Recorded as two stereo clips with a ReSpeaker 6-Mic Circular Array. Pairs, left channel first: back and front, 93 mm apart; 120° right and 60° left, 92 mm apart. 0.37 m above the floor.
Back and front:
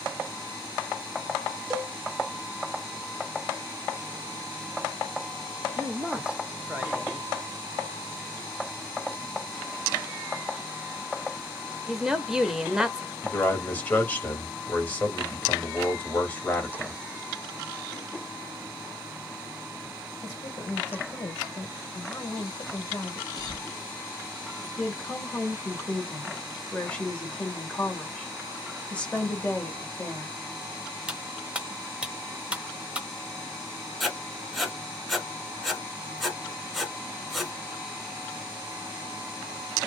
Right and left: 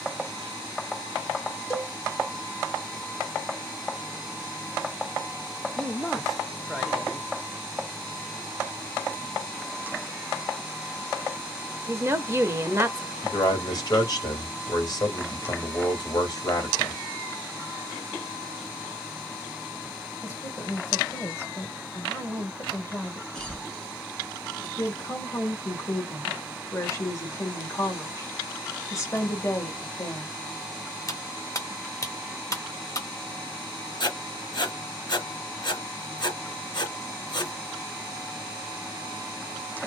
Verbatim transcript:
You must, cried Eddie. He's no beauty, and that's... Either I've misjudged him, or he's suddenly become the world's worst radical. It's frequently took place, but how long put them private? He had come home from Cleveland, where she was attending college, to spend a day at the fair.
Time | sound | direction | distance
1.7 | a cowbell | 85° right | 1.9 m
5.8 | a man speaking | 35° right | 0.8 m
11.9 | a woman speaking | 75° left | 0.9 m
13.2 | a man speaking | 115° right | 2 m
20.2 | a woman speaking | 170° right | 1.6 m
23.4 | a cough | 165° left | 1.3 m
24.8 | a woman speaking | 115° right | 1.5 m
31.1 | cutlery clinking | 75° right | 0.8 m
34.0 | writing | 90° right | 1.7 m